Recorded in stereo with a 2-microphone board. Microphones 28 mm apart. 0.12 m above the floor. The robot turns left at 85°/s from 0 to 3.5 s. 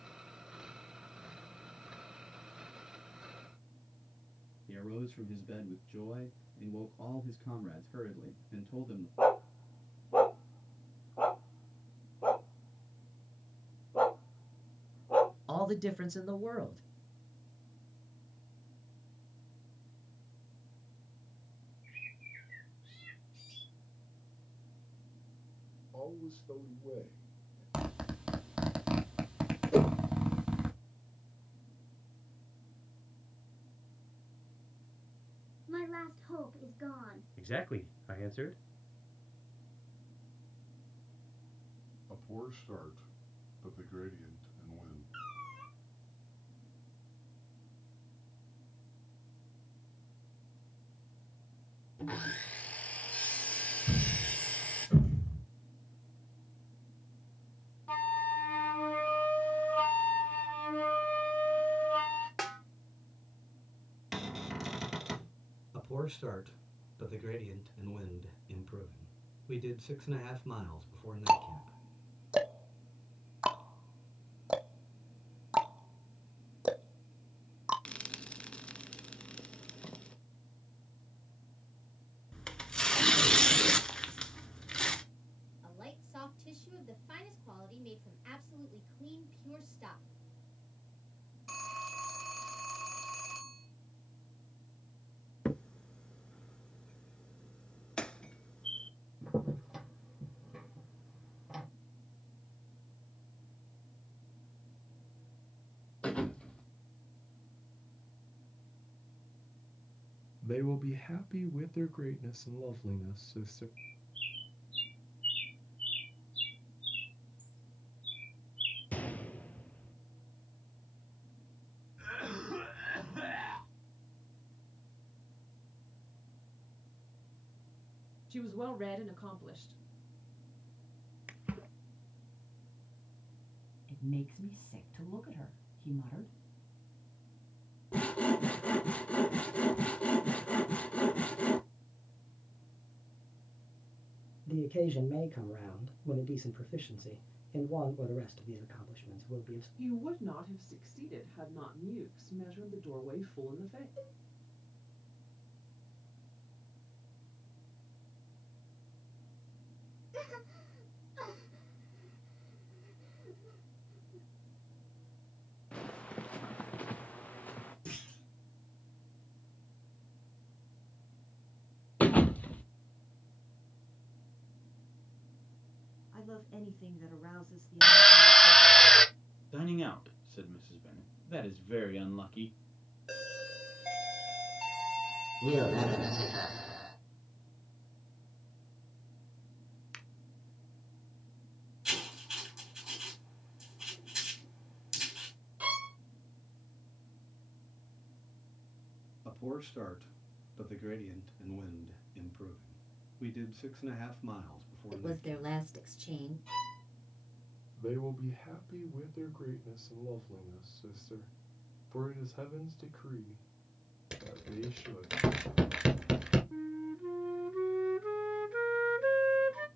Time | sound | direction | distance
4.7 | a man speaking | 35° left (ahead or behind) | 2 m
9.2 | a dog barking | 50° left (ahead or behind) | 1.5 m
15.5 | a man speaking | 5° right (ahead or behind) | 1.7 m
21.8 | a bird | 10° left (ahead or behind) | 4.5 m
25.9 | a man speaking | 40° left (ahead or behind) | 3.5 m
27.7 | a zipper | 25° right (ahead or behind) | 1.5 m
29.7 | a whoosh | 30° left (ahead or behind) | 2.5 m
35.7 | a woman speaking | 20° right (ahead or behind) | 1.8 m
37.4 | a man speaking | 40° left (ahead or behind) | 1.4 m
42.1 | a man speaking | 25° left (ahead or behind) | 5 m
45.1 | a cat meowing | 10° right (ahead or behind) | 4 m
52.0 | sawing | 60° left (ahead or behind) | 0.8 m
53.9 | a thud | 30° left (ahead or behind) | 5 m
57.9 | a flute | 70° left (ahead or behind) | 1.3 m
62.4 | a snare drum | 5° left (ahead or behind) | 1.4 m
64.1 | a cupboard door | 10° right (ahead or behind) | 1.7 m
65.7 | a man speaking | 15° right (ahead or behind) | 3.5 m
71.3 | ticking | 40° right (ahead or behind) | 0.9 m
77.8 | frying | 40° left (ahead or behind) | 0.7 m
82.3 | tearing paper | 25° left (ahead or behind) | 0.8 m
85.6 | a woman speaking | 15° right (ahead or behind) | 3 m
91.5 | a phone ringing | 5° left (ahead or behind) | 3.5 m
95.5 | a crack | 35° left (ahead or behind) | 0.6 m
99.2 | a crack | 15° right (ahead or behind) | 3.5 m
106.0 | a thud | 45° left (ahead or behind) | 1.9 m
110.4 | a man speaking | 15° left (ahead or behind) | 1.7 m
113.8 | a bird | 45° left (ahead or behind) | 3.5 m
118.9 | a gunshot | 65° left (ahead or behind) | 0.8 m
122.0 | a cough | 30° right (ahead or behind) | 2 m
128.3 | a woman speaking | centre (ahead or behind) | 1.8 m
131.3 | a splash | 65° right (ahead or behind) | 0.6 m
133.9 | a woman speaking | 55° left (ahead or behind) | 3 m
137.9 | sawing | 50° left (ahead or behind) | 0.6 m
144.5 | a man speaking | 50° left (ahead or behind) | 3 m
149.8 | a woman speaking | 15° right (ahead or behind) | 2 m
154.0 | a cowbell | 15° left (ahead or behind) | 4 m
160.1 | a gasp | 20° right (ahead or behind) | 4 m
165.7 | footsteps | 40° left (ahead or behind) | 1.2 m
167.8 | a clunk | 45° left (ahead or behind) | 3 m
172.0 | a thud | 65° left (ahead or behind) | 0.6 m
176.1 | a woman speaking | 30° left (ahead or behind) | 1.3 m
177.8 | a drill | 15° left (ahead or behind) | 0.6 m
179.5 | a man speaking | 40° left (ahead or behind) | 3.5 m
183.1 | a doorbell | 20° right (ahead or behind) | 2.0 m
189.9 | a finger snap | 25° left (ahead or behind) | 0.9 m
191.8 | writing | 15° right (ahead or behind) | 3 m
195.6 | a violin | 55° right (ahead or behind) | 1.0 m
199.2 | a man speaking | 15° left (ahead or behind) | 3.5 m
204.9 | a woman speaking | 25° right (ahead or behind) | 1.9 m
206.5 | a violin | 30° left (ahead or behind) | 4 m
207.8 | a man speaking | 5° right (ahead or behind) | 4 m
214.1 | a rattle | 25° right (ahead or behind) | 2 m
216.5 | a flute | 45° right (ahead or behind) | 0.5 m